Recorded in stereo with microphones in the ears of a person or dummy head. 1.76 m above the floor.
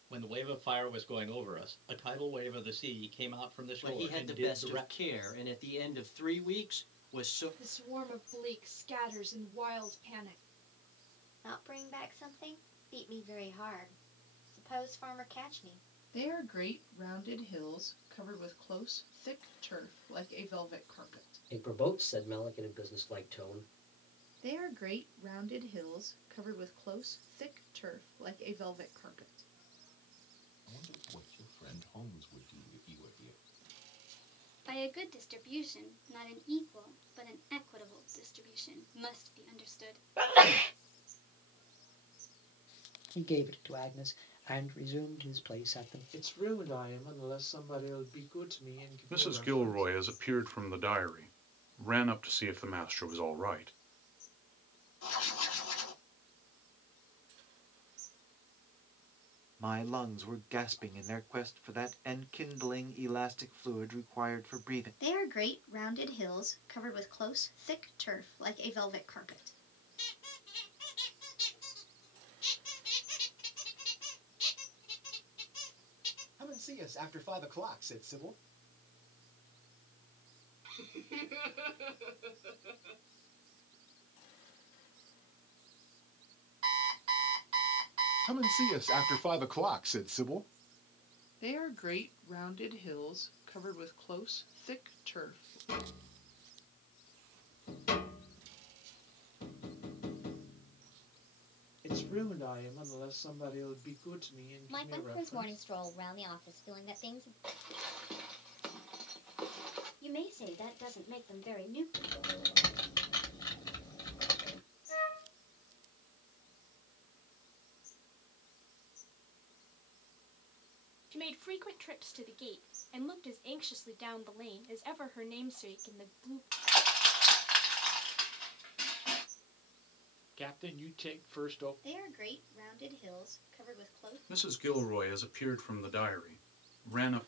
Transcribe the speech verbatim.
when the wave of fire was going over us, a tidal wave of the sea came out from the shore. But he had the best of care, and at the end of three weeks was so... The swarm of bleak scatters in wild panic. Not bring back something? Beat me very hard. Suppose farmer catch me. They are great rounded hills covered with close, thick turf like a velvet carpet. A boat, said Melick in a businesslike tone. They are great rounded hills covered with close, thick turf like a velvet carpet. I wonder what your friend Holmes would do if he were here. By a good distribution, not an equal, but an equitable distribution, must be understood. He gave it to Agnes and resumed his place at them. It's ruined I am unless somebody will be good to me and give Missus Gilroy has appeared from the diary. Ran up to see if the master was all right. My lungs were gasping in their quest for that enkindling elastic fluid required for breathing. They are great rounded hills covered with close, thick turf like a velvet carpet. Come and see us after five o'clock, said Sybil. Come and see us after five o'clock, said Sybil. They are great rounded hills covered with close, thick turf. It's ruined I am unless somebody will be good to me and give Mike me a went for his morning stroll around the office, feeling that things... You may say that doesn't make them very new. She made frequent trips to the gate and looked as anxiously down the lane as ever her namesake in the blue... Captain, you take first oak. They are great rounded hills covered with close... Missus Gilroy has appeared from the diary. Ran up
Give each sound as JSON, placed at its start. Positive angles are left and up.
{"t": 0.1, "sound": "a man speaking", "side_deg": -30, "distance_m": 1.1}
{"t": 3.8, "sound": "a man speaking", "side_deg": 60, "distance_m": 1.0}
{"t": 7.6, "sound": "a woman speaking", "side_deg": -35, "distance_m": 0.9}
{"t": 11.4, "sound": "a woman speaking", "side_deg": 10, "distance_m": 1.5}
{"t": 16.1, "sound": "a woman speaking", "side_deg": 70, "distance_m": 0.9}
{"t": 21.5, "sound": "a man speaking", "side_deg": 20, "distance_m": 1.5}
{"t": 24.4, "sound": "a woman speaking", "side_deg": -40, "distance_m": 0.5}
{"t": 30.7, "sound": "a man speaking", "side_deg": 35, "distance_m": 2.0}
{"t": 34.7, "sound": "a woman speaking", "side_deg": 0, "distance_m": 1.3}
{"t": 40.2, "sound": "a sneeze", "side_deg": -10, "distance_m": 0.9}
{"t": 43.1, "sound": "a man speaking", "side_deg": 20, "distance_m": 0.8}
{"t": 46.1, "sound": "a woman speaking", "side_deg": 25, "distance_m": 1.5}
{"t": 49.1, "sound": "a man speaking", "side_deg": -5, "distance_m": 0.6}
{"t": 55.0, "sound": "writing", "side_deg": 80, "distance_m": 1.1}
{"t": 59.6, "sound": "a man speaking", "side_deg": -10, "distance_m": 0.6}
{"t": 65.0, "sound": "a woman speaking", "side_deg": 60, "distance_m": 1.1}
{"t": 70.0, "sound": "a squeak", "side_deg": 25, "distance_m": 0.9}
{"t": 76.4, "sound": "a man speaking", "side_deg": -15, "distance_m": 1.3}
{"t": 80.7, "sound": "laughter", "side_deg": -25, "distance_m": 0.9}
{"t": 86.6, "sound": "an alarm clock", "side_deg": -25, "distance_m": 1.2}
{"t": 88.3, "sound": "a man speaking", "side_deg": -5, "distance_m": 0.6}
{"t": 91.4, "sound": "a woman speaking", "side_deg": 35, "distance_m": 0.6}
{"t": 95.7, "sound": "tapping", "side_deg": 50, "distance_m": 1.6}
{"t": 101.8, "sound": "a woman speaking", "side_deg": 25, "distance_m": 1.4}
{"t": 104.7, "sound": "a woman speaking", "side_deg": 30, "distance_m": 0.9}
{"t": 107.4, "sound": "dishes clattering", "side_deg": -5, "distance_m": 1.3}
{"t": 110.0, "sound": "a woman speaking", "side_deg": 40, "distance_m": 1.6}
{"t": 111.9, "sound": "typing on a keyboard", "side_deg": 20, "distance_m": 0.7}
{"t": 114.9, "sound": "a flute", "side_deg": 35, "distance_m": 0.7}
{"t": 121.1, "sound": "a woman speaking", "side_deg": 0, "distance_m": 0.8}
{"t": 126.5, "sound": "crushing", "side_deg": 5, "distance_m": 1.7}
{"t": 130.4, "sound": "a man speaking", "side_deg": 5, "distance_m": 0.9}
{"t": 131.8, "sound": "a woman speaking", "side_deg": -5, "distance_m": 1.4}
{"t": 134.3, "sound": "a man speaking", "side_deg": 65, "distance_m": 1.1}